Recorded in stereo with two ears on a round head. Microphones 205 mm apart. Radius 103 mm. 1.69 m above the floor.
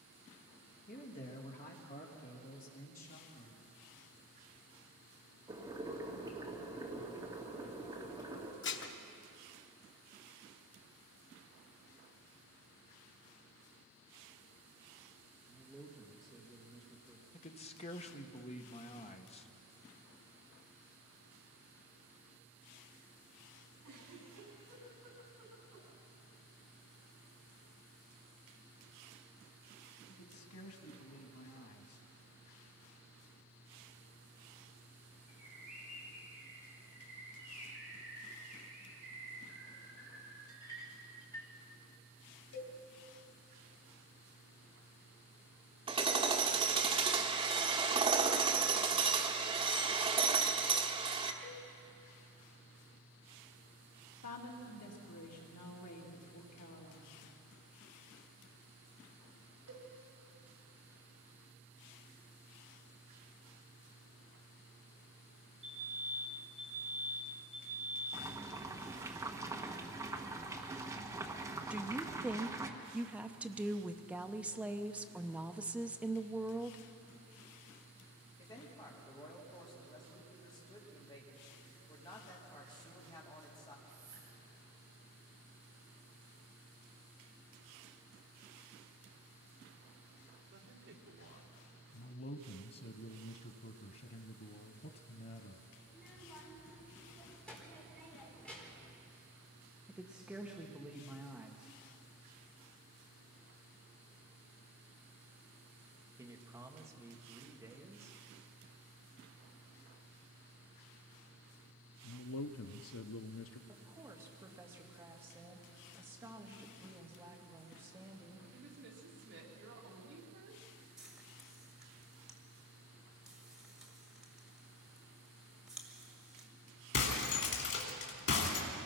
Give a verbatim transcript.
Here and there were high carved gables and shopmen. I could scarcely believe my eyes. Scarcely believe my eyes. Father in desperation, now wait for Caroline. Do you think you have to do with galley slaves or novices in the world? If any part of the royal force of wrestling stood in Vegas, would not that part soon have on its side? Logan, said little Mister Flicker, shutting the door. What's the matter? I could scarcely believe my eyes. Can you promise me three days? Logan, said little Mister Of course, Professor Kraft said, astonished at Ian's lack of understanding. Miss Missus Smith, you're only first?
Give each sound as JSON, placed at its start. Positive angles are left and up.
{"t": 0.9, "sound": "a man speaking", "side_deg": 35, "distance_m": 2.5}
{"t": 5.5, "sound": "boiling", "side_deg": -15, "distance_m": 2.5}
{"t": 8.6, "sound": "dishes clattering", "side_deg": 50, "distance_m": 1.1}
{"t": 15.5, "sound": "a man speaking", "side_deg": 0, "distance_m": 2.5}
{"t": 17.3, "sound": "a man speaking", "side_deg": 25, "distance_m": 1.3}
{"t": 23.8, "sound": "a giggle", "side_deg": -75, "distance_m": 9.0}
{"t": 30.1, "sound": "a man speaking", "side_deg": 65, "distance_m": 2.0}
{"t": 35.3, "sound": "a bird", "side_deg": 0, "distance_m": 9.0}
{"t": 40.5, "sound": "a clink", "side_deg": 15, "distance_m": 2.0}
{"t": 42.5, "sound": "a cowbell", "side_deg": 65, "distance_m": 2.5}
{"t": 45.9, "sound": "hammering", "side_deg": -20, "distance_m": 1.3}
{"t": 51.4, "sound": "a cowbell", "side_deg": 70, "distance_m": 1.9}
{"t": 54.2, "sound": "a woman speaking", "side_deg": 75, "distance_m": 3.0}
{"t": 59.7, "sound": "a cowbell", "side_deg": -80, "distance_m": 5.5}
{"t": 65.6, "sound": "a fire alarm", "side_deg": -30, "distance_m": 8.0}
{"t": 68.1, "sound": "boiling", "side_deg": -15, "distance_m": 1.4}
{"t": 71.7, "sound": "a woman speaking", "side_deg": -5, "distance_m": 0.7}
{"t": 78.4, "sound": "a man speaking", "side_deg": 20, "distance_m": 3.5}
{"t": 83.9, "sound": "a whoosh", "side_deg": -50, "distance_m": 8.5}
{"t": 90.5, "sound": "a man speaking", "side_deg": -55, "distance_m": 4.0}
{"t": 91.9, "sound": "a man speaking", "side_deg": 45, "distance_m": 0.9}
{"t": 95.9, "sound": "a child speaking", "side_deg": 5, "distance_m": 5.0}
{"t": 99.9, "sound": "a man speaking", "side_deg": -5, "distance_m": 1.3}
{"t": 106.2, "sound": "a man speaking", "side_deg": -10, "distance_m": 1.6}
{"t": 112.0, "sound": "a man speaking", "side_deg": 60, "distance_m": 0.7}
{"t": 113.7, "sound": "a woman speaking", "side_deg": -10, "distance_m": 2.5}
{"t": 118.5, "sound": "a woman speaking", "side_deg": -55, "distance_m": 3.5}
{"t": 121.0, "sound": "frying", "side_deg": -5, "distance_m": 1.9}
{"t": 126.9, "sound": "breaking glass", "side_deg": 55, "distance_m": 3.0}